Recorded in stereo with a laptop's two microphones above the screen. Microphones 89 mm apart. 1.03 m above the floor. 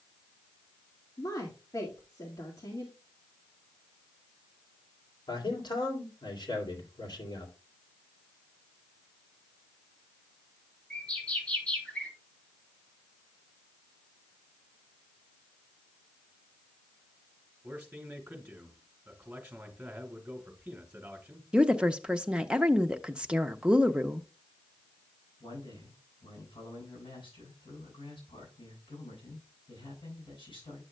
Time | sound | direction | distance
1.2 | a woman speaking | 45° left (ahead or behind) | 1.8 m
5.3 | a man speaking | 55° left (ahead or behind) | 2.5 m
10.9 | a bird | 10° left (ahead or behind) | 2 m
17.6 | a man speaking | 15° right (ahead or behind) | 2.5 m
21.5 | a woman speaking | 10° right (ahead or behind) | 0.7 m
25.4 | a man speaking | 65° left (ahead or behind) | 7 m